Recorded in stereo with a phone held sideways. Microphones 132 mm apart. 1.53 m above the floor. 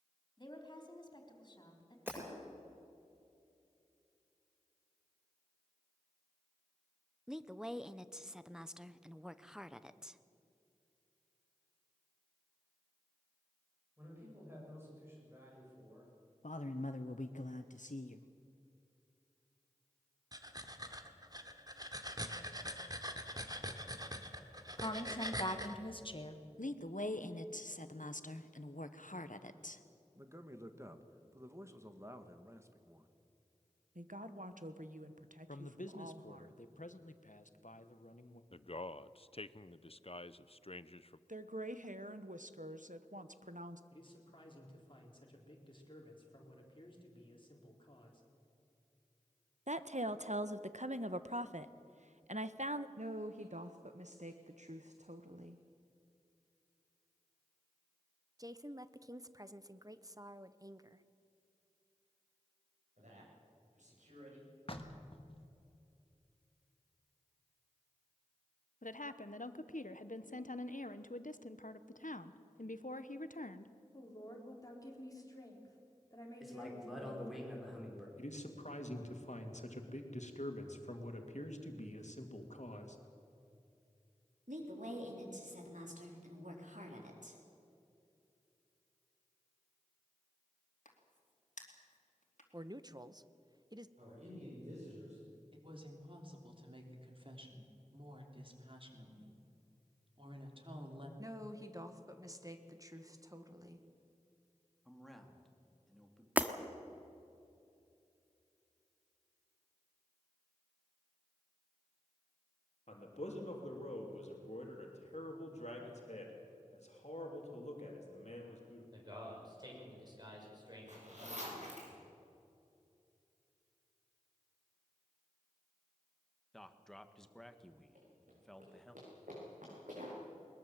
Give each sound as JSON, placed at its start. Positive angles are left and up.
{"t": 0.4, "sound": "a woman speaking", "side_deg": 35, "distance_m": 3.5}
{"t": 2.1, "sound": "breaking glass", "side_deg": -15, "distance_m": 7.5}
{"t": 7.3, "sound": "a woman speaking", "side_deg": -5, "distance_m": 0.8}
{"t": 14.0, "sound": "a man speaking", "side_deg": -20, "distance_m": 8.0}
{"t": 16.4, "sound": "a man speaking", "side_deg": 70, "distance_m": 0.8}
{"t": 20.3, "sound": "breathing", "side_deg": -30, "distance_m": 1.4}
{"t": 24.8, "sound": "a woman speaking", "side_deg": 40, "distance_m": 1.4}
{"t": 26.6, "sound": "a woman speaking", "side_deg": 80, "distance_m": 1.2}
{"t": 30.1, "sound": "a man speaking", "side_deg": -20, "distance_m": 1.5}
{"t": 34.0, "sound": "a woman speaking", "side_deg": -85, "distance_m": 1.3}
{"t": 35.5, "sound": "a man speaking", "side_deg": 75, "distance_m": 1.2}
{"t": 38.5, "sound": "a man speaking", "side_deg": 50, "distance_m": 0.6}
{"t": 41.3, "sound": "a woman speaking", "side_deg": -75, "distance_m": 1.1}
{"t": 43.9, "sound": "a man speaking", "side_deg": 40, "distance_m": 4.0}
{"t": 49.7, "sound": "a woman speaking", "side_deg": -60, "distance_m": 0.9}
{"t": 53.0, "sound": "a woman speaking", "side_deg": -65, "distance_m": 0.9}
{"t": 58.4, "sound": "a woman speaking", "side_deg": -25, "distance_m": 0.8}
{"t": 63.0, "sound": "a man speaking", "side_deg": -65, "distance_m": 8.5}
{"t": 64.7, "sound": "knocking", "side_deg": 45, "distance_m": 1.6}
{"t": 68.8, "sound": "a woman speaking", "side_deg": 80, "distance_m": 1.0}
{"t": 73.9, "sound": "a woman speaking", "side_deg": 25, "distance_m": 4.0}
{"t": 76.4, "sound": "a man speaking", "side_deg": 0, "distance_m": 5.5}
{"t": 78.2, "sound": "a man speaking", "side_deg": 65, "distance_m": 2.5}
{"t": 84.5, "sound": "a woman speaking", "side_deg": -70, "distance_m": 4.0}
{"t": 90.8, "sound": "a crack", "side_deg": 70, "distance_m": 3.0}
{"t": 92.5, "sound": "a man speaking", "side_deg": -30, "distance_m": 0.8}
{"t": 94.0, "sound": "a man speaking", "side_deg": -60, "distance_m": 6.0}
{"t": 95.5, "sound": "a woman speaking", "side_deg": -40, "distance_m": 3.0}
{"t": 101.2, "sound": "a woman speaking", "side_deg": -25, "distance_m": 1.8}
{"t": 104.8, "sound": "a man speaking", "side_deg": 0, "distance_m": 2.5}
{"t": 106.4, "sound": "breaking glass", "side_deg": -10, "distance_m": 1.1}
{"t": 112.9, "sound": "a man speaking", "side_deg": 60, "distance_m": 3.0}
{"t": 118.9, "sound": "a man speaking", "side_deg": -30, "distance_m": 6.5}
{"t": 120.9, "sound": "a zipper", "side_deg": -65, "distance_m": 6.0}
{"t": 126.5, "sound": "a man speaking", "side_deg": 5, "distance_m": 1.5}
{"t": 128.0, "sound": "running footsteps", "side_deg": -80, "distance_m": 8.0}